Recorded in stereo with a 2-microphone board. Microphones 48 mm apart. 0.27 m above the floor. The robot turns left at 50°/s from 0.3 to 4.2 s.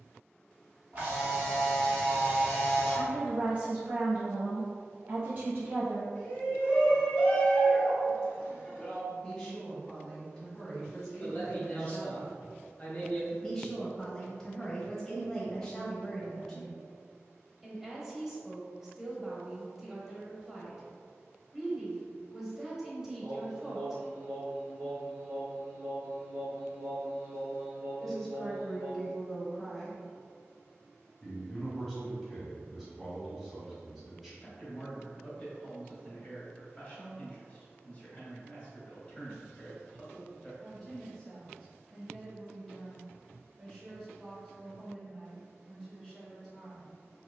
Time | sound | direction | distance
0.9 | a camera shutter | 145° right | 1.7 m
2.9 | a woman speaking | 40° right | 1.4 m
6.2 | a shout | 25° left (ahead or behind) | 1.8 m
9.1 | a woman speaking | 15° left (ahead or behind) | 1.8 m
11.2 | a man speaking | 35° left (ahead or behind) | 1.4 m
13.3 | a woman speaking | 10° left (ahead or behind) | 1.0 m
17.6 | a woman speaking | 10° right (ahead or behind) | 0.9 m
23.2 | singing | 80° right | 1.5 m
28.0 | a woman speaking | 5° left (ahead or behind) | 0.9 m
31.2 | a man speaking | centre (ahead or behind) | 1.8 m
34.4 | a man speaking | 25° left (ahead or behind) | 1.5 m
40.6 | a woman speaking | 10° right (ahead or behind) | 1.1 m